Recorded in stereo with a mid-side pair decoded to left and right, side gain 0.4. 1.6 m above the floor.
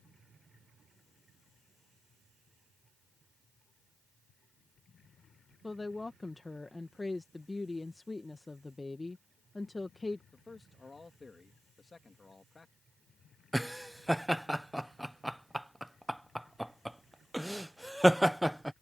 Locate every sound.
5.6 s a woman speaking: 20° left
10.3 s a man speaking: 30° left
13.5 s laughter: straight ahead